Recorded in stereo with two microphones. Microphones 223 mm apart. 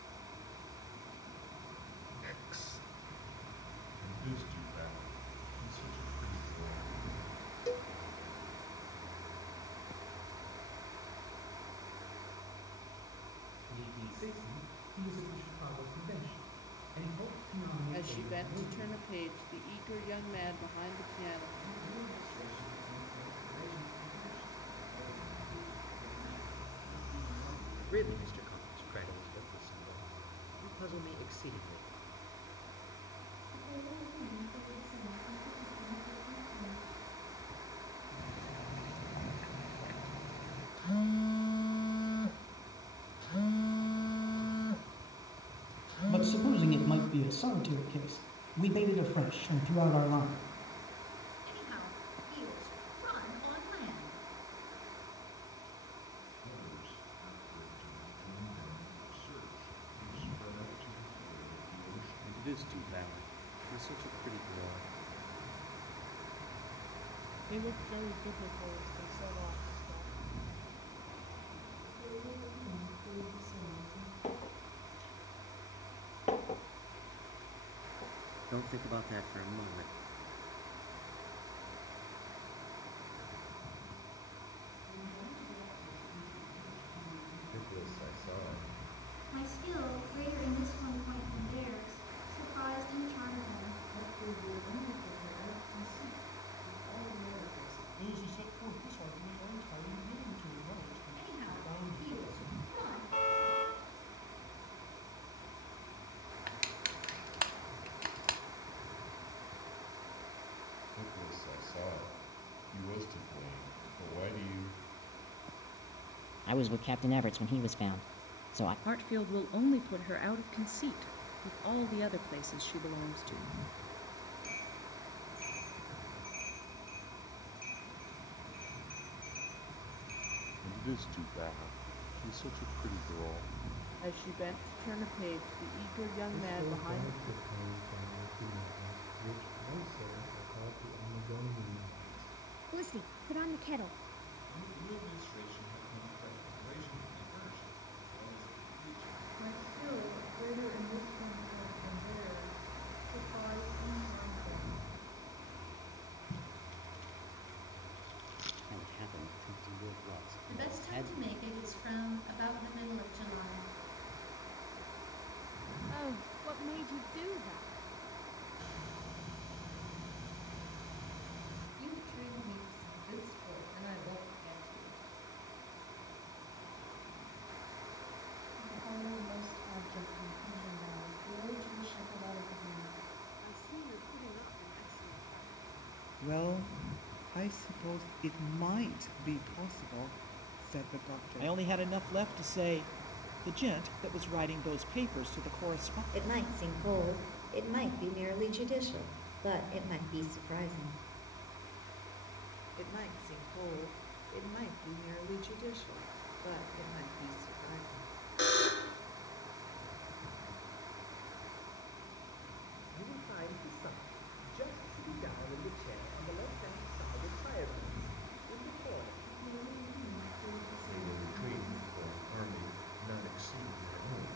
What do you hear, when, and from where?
2.2 s whispering: 55° left (ahead or behind), 2.5 m
4.0 s a man speaking: 80° right, 3.5 m
7.7 s a cowbell: 15° left (ahead or behind), 1.1 m
13.7 s a man speaking: 70° right (ahead or behind), 4 m
17.9 s a woman speaking: 40° left (ahead or behind), 1.7 m
21.6 s a man speaking: 80° right, 6.5 m
27.9 s a man speaking: 70° left (ahead or behind), 2 m
33.5 s a woman speaking: 40° right (ahead or behind), 5 m
38.1 s boiling: 45° left (ahead or behind), 0.9 m
40.8 s a phone buzzing: 20° left (ahead or behind), 0.8 m
46.1 s a man speaking: 25° left (ahead or behind), 5 m
51.5 s a woman speaking: 70° right (ahead or behind), 3.5 m
56.4 s a man speaking: 80° left, 7.5 m
62.2 s a man speaking: 50° right (ahead or behind), 1.8 m
67.5 s a woman speaking: 30° right (ahead or behind), 1.3 m
71.8 s a woman speaking: 25° right (ahead or behind), 6.5 m
74.2 s a clink: 30° left (ahead or behind), 0.6 m
78.5 s a man speaking: 60° right (ahead or behind), 1.1 m
84.9 s a woman speaking: 35° left (ahead or behind), 8.5 m
87.5 s a man speaking: 65° left (ahead or behind), 2.5 m
89.3 s a woman speaking: 85° left, 5.5 m
93.9 s a woman speaking: 35° left (ahead or behind), 9 m
98.0 s a man speaking: 30° left (ahead or behind), 4.5 m
101.2 s a woman speaking: 40° right (ahead or behind), 6.5 m
103.1 s a car horn: 35° left (ahead or behind), 3.5 m
106.5 s crushing: 40° right (ahead or behind), 1.3 m
111.0 s a man speaking: 40° left (ahead or behind), 4 m
116.5 s a man speaking: 30° left (ahead or behind), 0.6 m
118.8 s a woman speaking: 55° left (ahead or behind), 0.9 m
124.4 s a bell: 40° right (ahead or behind), 6 m
130.6 s a man speaking: 20° left (ahead or behind), 0.7 m
134.0 s a woman speaking: 10° left (ahead or behind), 1.0 m
136.3 s a man speaking: 75° right (ahead or behind), 2.0 m
142.7 s a woman speaking: 40° right (ahead or behind), 0.7 m
144.5 s a man speaking: 65° left (ahead or behind), 4 m
149.4 s a woman speaking: 65° right (ahead or behind), 3.5 m
156.3 s tape being pulled: 65° left (ahead or behind), 1.5 m
158.7 s a man speaking: 35° right (ahead or behind), 1.3 m
160.5 s a woman speaking: 65° right (ahead or behind), 4.5 m
165.9 s a woman speaking: 5° right (ahead or behind), 0.5 m
168.6 s a hiss: 5° left (ahead or behind), 4 m
171.8 s a woman speaking: 45° right (ahead or behind), 6 m
178.6 s a woman speaking: 20° right (ahead or behind), 5 m
183.4 s a woman speaking: 60° left (ahead or behind), 1.8 m
186.2 s a man speaking: 40° left (ahead or behind), 1.0 m
191.4 s a man speaking: 30° right (ahead or behind), 0.9 m
196.1 s a woman speaking: 40° right (ahead or behind), 3 m
202.8 s a woman speaking: 50° left (ahead or behind), 2 m
208.4 s a buzzer: 55° left (ahead or behind), 1.0 m
212.9 s a man speaking: 55° left (ahead or behind), 2 m
219.2 s a woman speaking: 60° left (ahead or behind), 7.5 m
220.9 s a man speaking: 70° right (ahead or behind), 3.5 m